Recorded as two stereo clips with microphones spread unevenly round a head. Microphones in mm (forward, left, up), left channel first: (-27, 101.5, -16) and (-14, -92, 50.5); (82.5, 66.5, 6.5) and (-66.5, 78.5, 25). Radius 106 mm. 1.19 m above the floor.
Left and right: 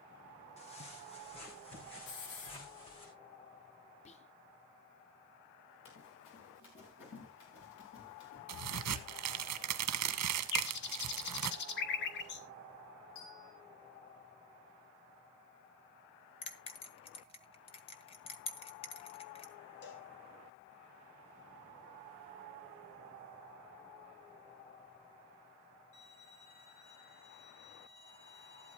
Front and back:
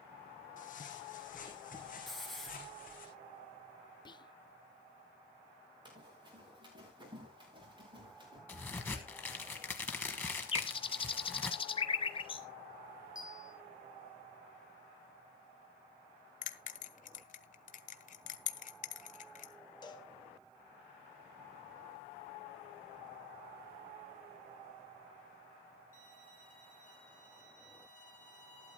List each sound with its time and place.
0.6 s footsteps: 25° left, 3.5 m
2.1 s a hiss: 85° left, 3 m
4.0 s whispering: 50° left, 0.7 m
5.8 s running footsteps: 115° left, 7 m
8.5 s a crack: 80° right, 1.2 m
10.5 s a bird: 50° left, 1.9 m
13.2 s a bell: 90° left, 9.5 m
16.4 s a bell: 20° left, 1.3 m
19.8 s a cowbell: 55° left, 3 m
25.9 s a violin: 30° left, 4.5 m